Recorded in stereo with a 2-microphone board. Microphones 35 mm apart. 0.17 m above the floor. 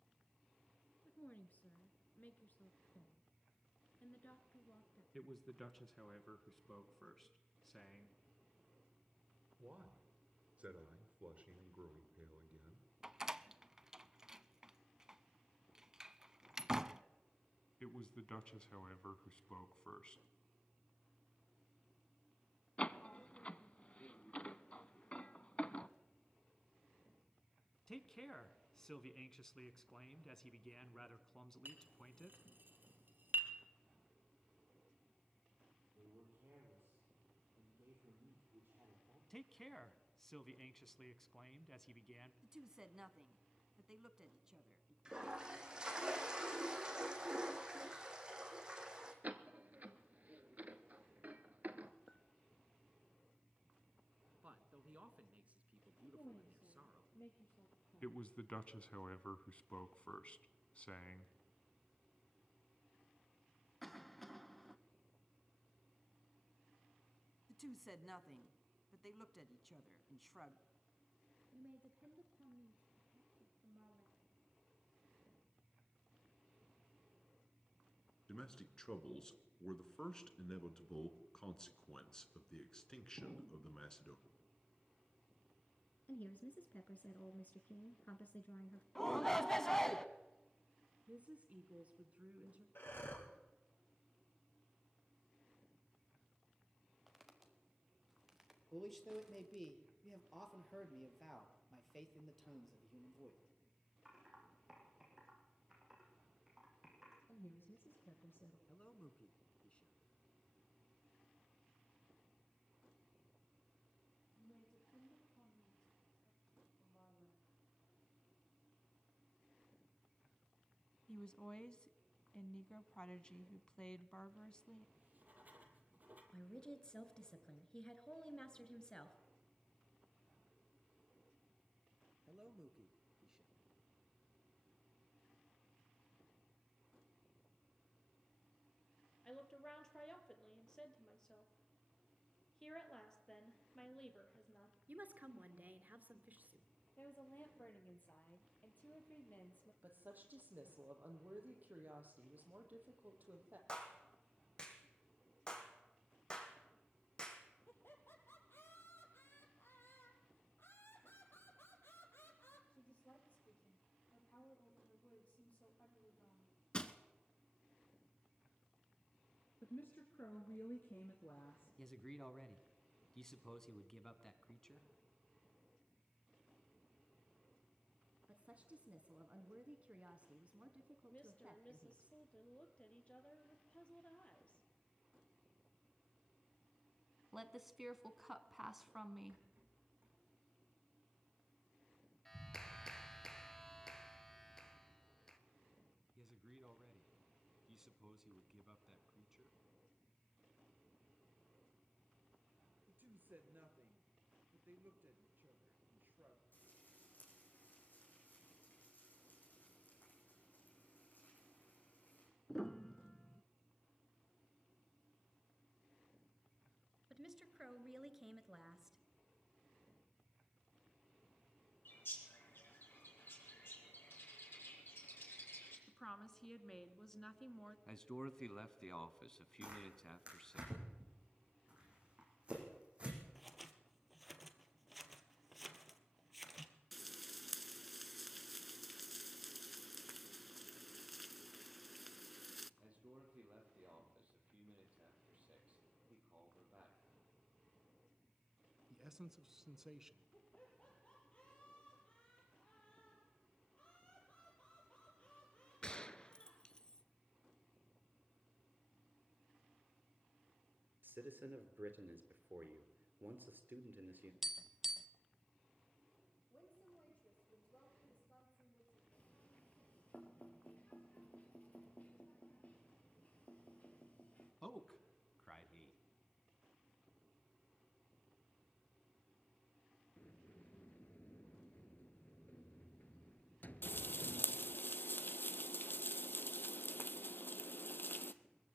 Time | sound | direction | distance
1.1 | a woman speaking | 45° left (ahead or behind) | 2.5 m
5.1 | a man speaking | 10° left (ahead or behind) | 1.6 m
9.6 | a man speaking | 40° right (ahead or behind) | 2.5 m
13.0 | a door slam | 20° right (ahead or behind) | 0.8 m
17.8 | a man speaking | 25° left (ahead or behind) | 1.7 m
22.8 | a door slam | 30° left (ahead or behind) | 0.8 m
27.9 | a man speaking | 10° left (ahead or behind) | 1.6 m
31.6 | a clink | 65° right (ahead or behind) | 3 m
35.9 | a man speaking | 75° right (ahead or behind) | 6 m
39.3 | a man speaking | 5° left (ahead or behind) | 1.0 m
42.4 | a woman speaking | 20° right (ahead or behind) | 1.5 m
45.0 | a toilet flushing | 25° right (ahead or behind) | 3.5 m
49.2 | a door slam | 50° right (ahead or behind) | 1.7 m
52.1 | a clink | 25° left (ahead or behind) | 1.9 m
54.4 | a man speaking | 40° right (ahead or behind) | 1.9 m
56.0 | a woman speaking | 75° left (ahead or behind) | 4 m
58.0 | a man speaking | 30° left (ahead or behind) | 1.3 m
63.8 | a cough | centre (ahead or behind) | 1.2 m
67.5 | a woman speaking | centre (ahead or behind) | 1.3 m
71.5 | a woman speaking | 40° right (ahead or behind) | 3.5 m
78.3 | a man speaking | 15° left (ahead or behind) | 2.5 m
83.2 | an explosion | 10° right (ahead or behind) | 0.9 m
86.1 | a woman speaking | 45° left (ahead or behind) | 1.8 m
89.0 | a shout | 10° left (ahead or behind) | 1.5 m
91.1 | a woman speaking | 45° right (ahead or behind) | 2 m
92.8 | breathing | 80° left | 6.5 m
97.1 | footsteps | centre (ahead or behind) | 4 m
98.7 | a man speaking | 5° left (ahead or behind) | 4 m
104.0 | typing on a keyboard | 10° right (ahead or behind) | 6.5 m
107.3 | a woman speaking | 75° left (ahead or behind) | 6 m
108.7 | a man speaking | 30° left (ahead or behind) | 1.9 m
114.3 | a woman speaking | 20° left (ahead or behind) | 8 m
121.1 | a woman speaking | 20° left (ahead or behind) | 1.0 m
125.0 | writing | 50° right (ahead or behind) | 3.5 m
126.3 | a woman speaking | 20° left (ahead or behind) | 3 m
132.3 | a man speaking | 15° right (ahead or behind) | 2.5 m
139.2 | a woman speaking | 15° left (ahead or behind) | 4 m
144.9 | a woman speaking | 50° right (ahead or behind) | 2.5 m
147.0 | a woman speaking | 50° left (ahead or behind) | 4.5 m
149.8 | a woman speaking | 50° right (ahead or behind) | 6 m
153.7 | a clap | 25° left (ahead or behind) | 5.5 m
157.7 | laughter | 75° left (ahead or behind) | 5 m
162.7 | a woman speaking | 40° left (ahead or behind) | 10 m
166.7 | crushing | 25° left (ahead or behind) | 1.6 m
169.6 | a woman speaking | 60° left (ahead or behind) | 3 m
171.8 | a man speaking | 10° left (ahead or behind) | 1.4 m
178.3 | a woman speaking | 40° right (ahead or behind) | 1.8 m
181.1 | a woman speaking | 35° left (ahead or behind) | 3.5 m
187.3 | a woman speaking | 5° right (ahead or behind) | 1.9 m
189.3 | a rattle | 65° right (ahead or behind) | 8.5 m
192.2 | a clap | 15° left (ahead or behind) | 2.5 m
196.2 | a man speaking | 15° right (ahead or behind) | 1.5 m
202.9 | a woman speaking | 60° right (ahead or behind) | 4 m
206.5 | frying | 50° left (ahead or behind) | 7.5 m
212.5 | a piano | 15° left (ahead or behind) | 0.6 m
217.1 | a woman speaking | 10° right (ahead or behind) | 2 m
221.8 | a bird | 75° left (ahead or behind) | 6 m
225.9 | a woman speaking | 10° left (ahead or behind) | 2 m
227.9 | a man speaking | 15° left (ahead or behind) | 1.3 m
229.6 | tearing paper | 35° right (ahead or behind) | 9.5 m
233.3 | scissors | 5° right (ahead or behind) | 2 m
236.9 | frying | centre (ahead or behind) | 0.6 m
242.8 | a man speaking | 40° right (ahead or behind) | 6.5 m
248.9 | a man speaking | 15° right (ahead or behind) | 1.4 m
250.3 | laughter | 35° left (ahead or behind) | 5.5 m
255.8 | a gunshot | 25° left (ahead or behind) | 0.7 m
261.0 | a man speaking | 65° right (ahead or behind) | 3.5 m
264.4 | tapping | 10° right (ahead or behind) | 1.3 m
266.5 | a woman speaking | 40° left (ahead or behind) | 8.5 m
269.1 | knocking | 40° left (ahead or behind) | 3 m
274.6 | a man speaking | 15° left (ahead or behind) | 1.6 m
280.2 | a sliding door | 50° left (ahead or behind) | 0.5 m
283.8 | frying | 65° left (ahead or behind) | 1.0 m